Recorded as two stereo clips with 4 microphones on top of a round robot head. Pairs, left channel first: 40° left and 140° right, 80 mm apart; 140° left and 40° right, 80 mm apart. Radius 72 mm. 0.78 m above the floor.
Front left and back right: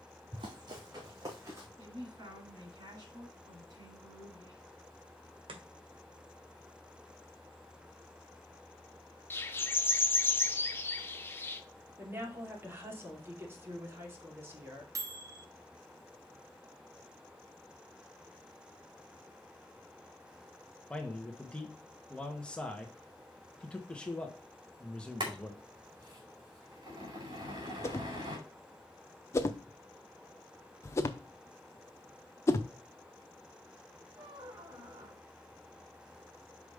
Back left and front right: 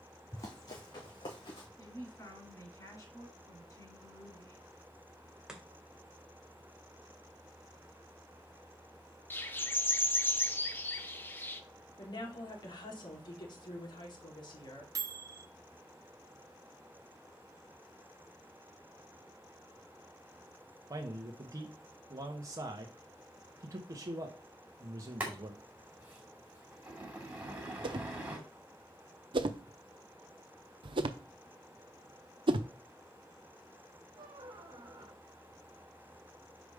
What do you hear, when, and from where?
0.3 s running footsteps: 165° right, 2 m; by 1.7 s 165° left, 3 m
1.8 s a man speaking: 175° right, 4.5 m
5.5 s chopping: 125° right, 1.7 m
9.3 s a bird: 90° left, 1.1 m
12.0 s a woman speaking: 160° left, 2.5 m
14.9 s a microwave: 90° right, 0.7 m
20.9 s a man speaking: 30° right, 1.2 m
25.2 s boiling: 115° right, 3.5 m
27.8 s a whoosh: 15° right, 0.7 m
34.1 s a squeak: 85° right, 2.0 m